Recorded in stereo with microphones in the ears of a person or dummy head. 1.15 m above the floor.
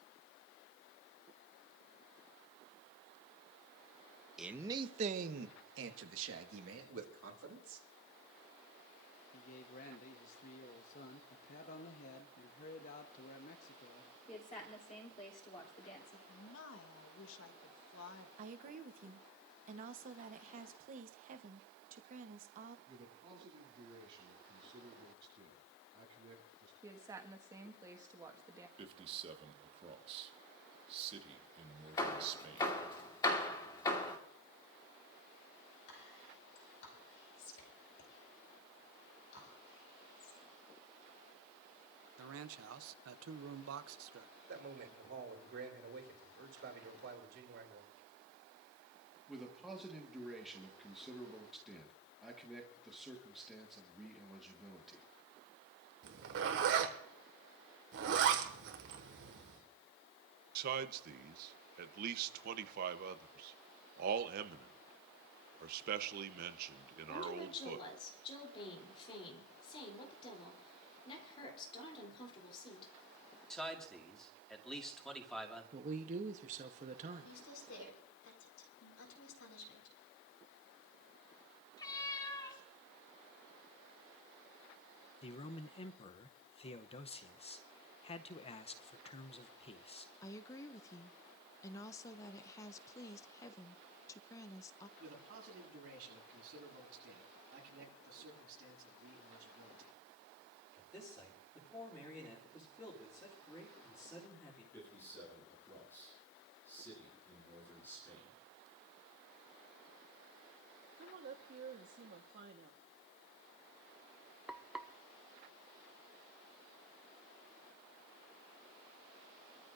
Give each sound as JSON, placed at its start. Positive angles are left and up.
{"t": 4.4, "sound": "a man speaking", "side_deg": 0, "distance_m": 0.7}
{"t": 9.3, "sound": "a man speaking", "side_deg": 45, "distance_m": 1.0}
{"t": 14.3, "sound": "a woman speaking", "side_deg": 35, "distance_m": 3.5}
{"t": 16.3, "sound": "a woman speaking", "side_deg": 75, "distance_m": 1.3}
{"t": 18.4, "sound": "a woman speaking", "side_deg": -45, "distance_m": 1.0}
{"t": 22.9, "sound": "a man speaking", "side_deg": -30, "distance_m": 8.0}
{"t": 26.8, "sound": "a woman speaking", "side_deg": -20, "distance_m": 1.5}
{"t": 28.8, "sound": "a man speaking", "side_deg": -30, "distance_m": 1.5}
{"t": 32.0, "sound": "hammering", "side_deg": 20, "distance_m": 1.8}
{"t": 35.9, "sound": "whispering", "side_deg": 70, "distance_m": 7.0}
{"t": 42.2, "sound": "a man speaking", "side_deg": -85, "distance_m": 0.7}
{"t": 44.5, "sound": "a man speaking", "side_deg": -65, "distance_m": 2.5}
{"t": 49.3, "sound": "a man speaking", "side_deg": 0, "distance_m": 1.5}
{"t": 56.0, "sound": "a zipper", "side_deg": -70, "distance_m": 1.6}
{"t": 60.5, "sound": "a man speaking", "side_deg": -55, "distance_m": 0.9}
{"t": 67.1, "sound": "a woman speaking", "side_deg": 30, "distance_m": 3.5}
{"t": 73.5, "sound": "a man speaking", "side_deg": 0, "distance_m": 1.9}
{"t": 75.7, "sound": "a man speaking", "side_deg": -40, "distance_m": 0.8}
{"t": 77.2, "sound": "a woman speaking", "side_deg": 80, "distance_m": 4.5}
{"t": 81.8, "sound": "a cat meowing", "side_deg": 20, "distance_m": 4.5}
{"t": 85.2, "sound": "a man speaking", "side_deg": 35, "distance_m": 0.7}
{"t": 90.2, "sound": "a woman speaking", "side_deg": 20, "distance_m": 0.5}
{"t": 95.0, "sound": "a man speaking", "side_deg": -55, "distance_m": 8.0}
{"t": 100.8, "sound": "a man speaking", "side_deg": 15, "distance_m": 3.0}
{"t": 104.7, "sound": "a man speaking", "side_deg": 15, "distance_m": 8.0}
{"t": 111.0, "sound": "a woman speaking", "side_deg": -55, "distance_m": 1.2}
{"t": 114.5, "sound": "frying", "side_deg": -5, "distance_m": 1.0}